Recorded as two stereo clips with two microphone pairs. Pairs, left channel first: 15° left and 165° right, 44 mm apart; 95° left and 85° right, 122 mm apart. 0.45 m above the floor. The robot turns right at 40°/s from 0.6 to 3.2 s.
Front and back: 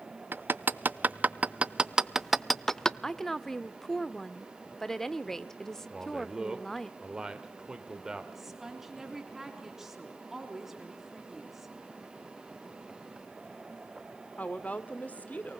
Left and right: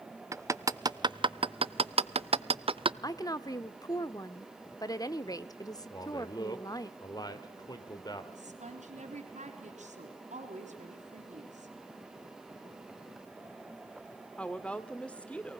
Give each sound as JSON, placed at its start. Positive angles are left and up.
{"t": 0.3, "sound": "hammering", "azimuth_deg": -150, "distance_m": 0.5}
{"t": 3.0, "sound": "a woman speaking", "azimuth_deg": 80, "distance_m": 1.0}
{"t": 5.9, "sound": "a man speaking", "azimuth_deg": 125, "distance_m": 1.9}
{"t": 8.3, "sound": "a woman speaking", "azimuth_deg": -85, "distance_m": 3.5}
{"t": 14.4, "sound": "a woman speaking", "azimuth_deg": 20, "distance_m": 1.2}